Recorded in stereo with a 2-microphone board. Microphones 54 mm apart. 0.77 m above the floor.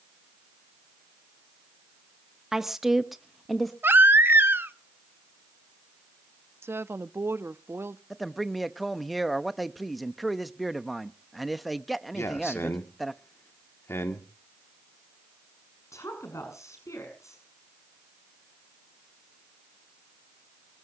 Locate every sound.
2.5 s a woman speaking: 10° right (ahead or behind), 1.2 m; by 3.7 s centre (ahead or behind), 1.2 m
3.8 s a baby crying: 45° right (ahead or behind), 0.8 m
6.6 s a woman speaking: 55° right (ahead or behind), 0.7 m
8.1 s a man speaking: centre (ahead or behind), 0.7 m
12.1 s a man speaking: 55° left (ahead or behind), 1.9 m
15.9 s a woman speaking: 75° left (ahead or behind), 6.5 m